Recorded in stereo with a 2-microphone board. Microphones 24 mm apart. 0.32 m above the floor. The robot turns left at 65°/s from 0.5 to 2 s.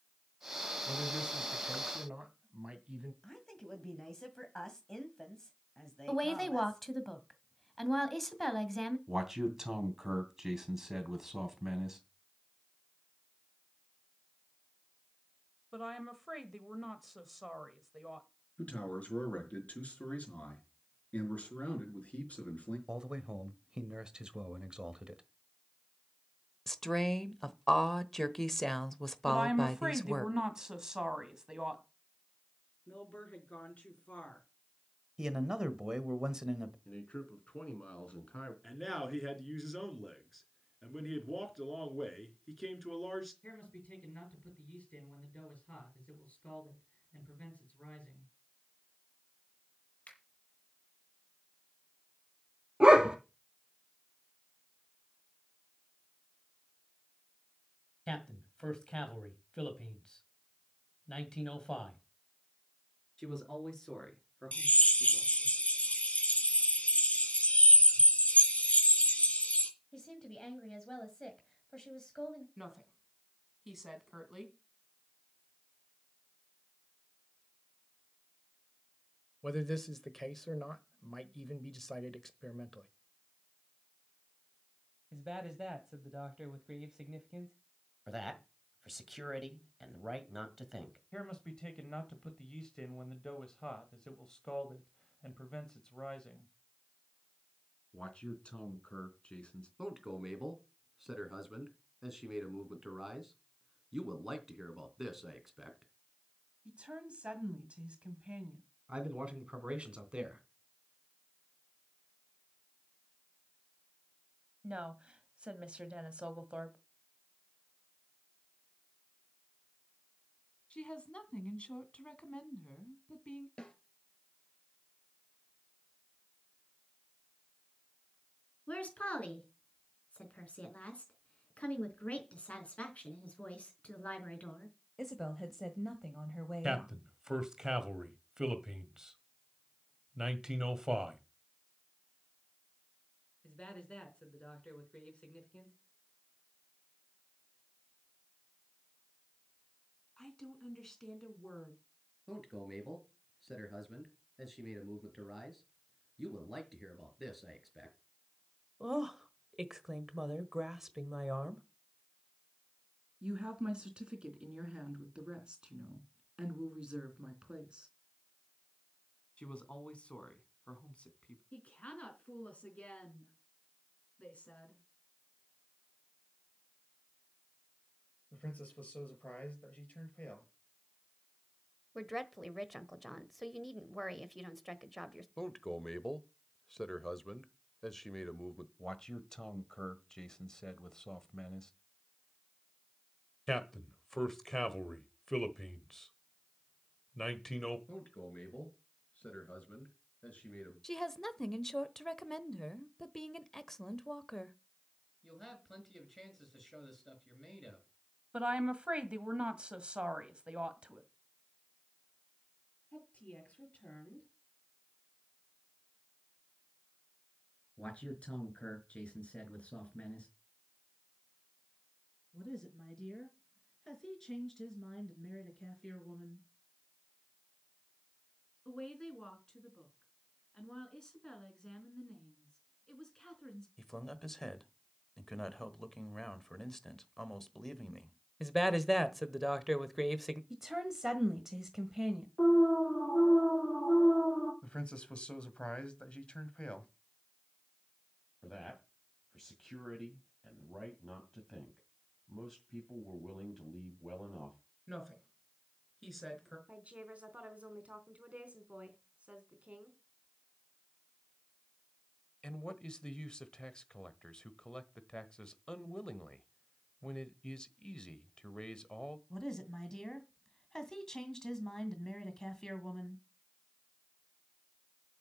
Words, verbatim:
But is this potentially not, might even... I think it would be nicer for us infants, as they Away they us. walked to the book, and while Isabella examined... Watch your tongue, Kirk, Jason said with soft menace. But I am afraid they were not so sorry as they ought. Two towers were erected two stories high, and were surrounded with heaps of inflamed... All the way home, he nursed his woe and exalted it. A strain of odd, jerky sounds was followed by these words. But I am afraid they were not so sorry as they ought. Milburn had gone too far. He and another boy were once in an... In a trip of twenty miles in Cairo. And now he had to use his own legs. And when he had walked a long way, he came to a large... Care must be taken not to put the yeast in when the dough is hot, as it will scald it and prevents its rising. Captain, First Cavalry, Philippines, nineteen oh five. She was always sorry for homesick people. He seemed to be angry as well as sick, for she was scolding. Nothing, he said curtly. Whether this is the case or not might even be decided experimentally. As bad as that, said the doctor with grave significance. For that, for security, and the right not to think. Care must be taken not to put the yeast in when the dough is hot, as it will scald it and prevents its rising. Watch your tongue, Kirk, Jason's... Don't go, Mabel, said her husband, as she made a movement to rise. You would like to hear about this, I expect. He turned suddenly to his companion. I've been watching the preparations out there. No, said Mister Dennis Oglethorpe. She has nothing, in short, to recommend her, but being... Where's Polly? Said Percy at last, coming with great dissatisfaction in his voice to the library door. Isabel had said nothing on her way. Captain, First Cavalry, Philippines, nineteen oh five. As bad as that, said the doctor with grave significance. I don't understand a word. Don't go, Mabel, said her husband, as she made a movement to rise. You would like to hear about this, I expect. Oh, exclaimed Mother, grasping my arm. You have my certificate in your hand with the rest, you know, and will reserve my place. She was always sorry for homesick people. He cannot fool us again, they said. The princess was so surprised that she turned pale. We're dreadfully rich, Uncle John, so you needn't worry if you don't strike a job yourself. Don't go, Mabel, said her husband, as she made a movement. Watch your tongue, Kirk, Jason said with soft menace. Captain, First Cavalry, Philippines, nineteen oh... Don't go, Mabel, said her husband, as she made a... She has nothing, in short, to recommend her, but being an excellent walker. You'll have plenty of chances to show the stuff you're made of. But I am afraid they were not so sorry as they ought to have. Had T X returned? Watch your tongue, Kirk, Jason said with soft menace. What is it, my dear? Hath he changed his mind and married a Kaffir woman? Away they walked to the book, and while Isabella examined the names, it was Catherine's... He flung up his head, and could not help looking round for an instant, almost believing me. As bad as that, said the doctor with grave sign... He turned suddenly to his companion. The princess was so surprised that she turned pale. For that, for security, and the right not to think, most people were willing to leave well enough. Nothing, he said, Kirk. By Javers, I thought I was only talking to a dace's boy, says the king. And what is the use of tax collectors who collect the taxes unwillingly, when it is easy to raise all... What is it, my dear? Hath he changed his mind and married a Kaffir woman?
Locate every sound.
0.9 s a man speaking: 50° right, 2.5 m; by 3.1 s 125° right, 2.5 m
3.2 s a woman speaking: 25° left (ahead or behind), 1.7 m
6.1 s a woman speaking: 10° left (ahead or behind), 1.9 m
9.1 s a man speaking: 20° right (ahead or behind), 3 m
15.7 s a woman speaking: centre (ahead or behind), 1.5 m
18.6 s a man speaking: 75° left (ahead or behind), 5 m
22.9 s a man speaking: 35° right (ahead or behind), 1.3 m
26.7 s a woman speaking: 10° left (ahead or behind), 1.0 m
29.3 s a woman speaking: 25° right (ahead or behind), 2 m
32.9 s a woman speaking: 75° left (ahead or behind), 5 m
35.2 s a man speaking: 25° right (ahead or behind), 1.3 m
36.9 s a man speaking: 60° left (ahead or behind), 3.5 m
38.6 s a man speaking: 5° left (ahead or behind), 3.5 m
43.4 s a man speaking: 75° left (ahead or behind), 6 m
50.1 s a finger snap: 80° left, 5.5 m
52.8 s a dog barking: 35° right (ahead or behind), 2 m
58.1 s a man speaking: 30° left (ahead or behind), 2.5 m
63.2 s a man speaking: 25° left (ahead or behind), 4.5 m
64.5 s a drill: 75° left (ahead or behind), 2.5 m
69.9 s a woman speaking: 30° left (ahead or behind), 2 m
72.6 s a woman speaking: 10° right (ahead or behind), 3.5 m
79.4 s a man speaking: 15° left (ahead or behind), 1.0 m
85.1 s a man speaking: 20° right (ahead or behind), 1.3 m
88.1 s a man speaking: centre (ahead or behind), 1.9 m
91.1 s a man speaking: 30° left (ahead or behind), 1.4 m
97.9 s a man speaking: 50° left (ahead or behind), 3 m
99.8 s a man speaking: 10° right (ahead or behind), 2.5 m
106.7 s a woman speaking: 55° right (ahead or behind), 2.5 m
108.9 s a man speaking: 50° right (ahead or behind), 2.5 m
114.6 s a woman speaking: 50° right (ahead or behind), 1.7 m
120.7 s a woman speaking: 55° left (ahead or behind), 2 m
123.6 s a snare drum: 40° left (ahead or behind), 3.5 m
128.7 s a woman speaking: 70° left (ahead or behind), 4 m
135.0 s a woman speaking: 10° left (ahead or behind), 1.3 m
136.6 s a man speaking: 25° right (ahead or behind), 1.8 m
143.4 s a man speaking: 55° left (ahead or behind), 4.5 m
150.2 s a woman speaking: 20° left (ahead or behind), 4 m
152.3 s a man speaking: centre (ahead or behind), 4.5 m
158.8 s a woman speaking: 20° right (ahead or behind), 1.2 m
163.2 s a woman speaking: 40° right (ahead or behind), 3 m
169.4 s a man speaking: 55° left (ahead or behind), 2.5 m
171.5 s a woman speaking: 75° left (ahead or behind), 4 m
178.3 s a man speaking: 80° left, 5.5 m
181.9 s a woman speaking: centre (ahead or behind), 1.1 m
185.4 s a man speaking: 15° left (ahead or behind), 0.9 m
188.8 s a man speaking: 25° left (ahead or behind), 1.3 m
193.5 s a man speaking: 15° left (ahead or behind), 1.5 m
197.9 s a man speaking: 70° left (ahead or behind), 5.5 m
200.8 s a woman speaking: 15° left (ahead or behind), 0.9 m
205.2 s a man speaking: 10° left (ahead or behind), 5 m
208.3 s a woman speaking: 50° right (ahead or behind), 1.7 m
212.9 s a woman speaking: 80° left, 6 m
217.8 s a man speaking: 60° left (ahead or behind), 4.5 m
222.3 s a woman speaking: 20° left (ahead or behind), 4.5 m
228.7 s a woman speaking: 25° left (ahead or behind), 4.5 m
233.8 s a man speaking: 15° left (ahead or behind), 1.3 m
238.4 s a man speaking: centre (ahead or behind), 1.1 m
240.5 s a woman speaking: 15° right (ahead or behind), 1.4 m
242.4 s an alarm: 80° left, 5 m
244.6 s a man speaking: 50° left (ahead or behind), 1.7 m
248.4 s a man speaking: 15° left (ahead or behind), 2.5 m
254.9 s a woman speaking: 5° left (ahead or behind), 4.5 m
256.7 s a woman speaking: 70° right (ahead or behind), 3.5 m
262.4 s a man speaking: 35° left (ahead or behind), 1.2 m
269.3 s a woman speaking: 25° left (ahead or behind), 2.0 m